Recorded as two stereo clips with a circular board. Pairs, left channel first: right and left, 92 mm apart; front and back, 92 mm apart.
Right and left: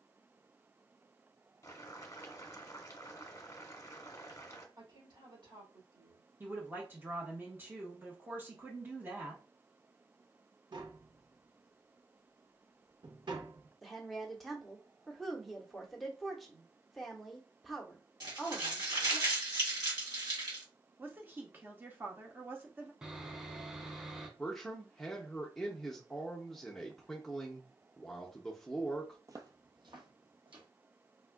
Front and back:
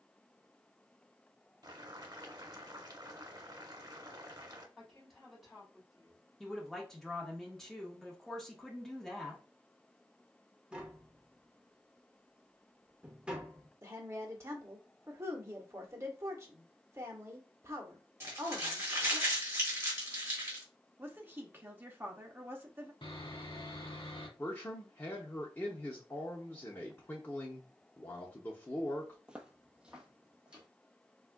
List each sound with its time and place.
1.6 s boiling: 140° right, 0.7 m
4.8 s a woman speaking: 90° left, 2.5 m
6.4 s a woman speaking: 80° left, 1.1 m
10.7 s tapping: 105° left, 0.7 m
13.8 s a woman speaking: 175° right, 1.0 m
18.2 s crumpling: 120° left, 1.8 m
21.0 s a woman speaking: 140° left, 0.8 m
23.0 s sawing: 10° left, 0.9 m
24.4 s a man speaking: 10° right, 0.7 m
29.3 s footsteps: 105° left, 0.6 m; by 30.7 s 100° left, 1.2 m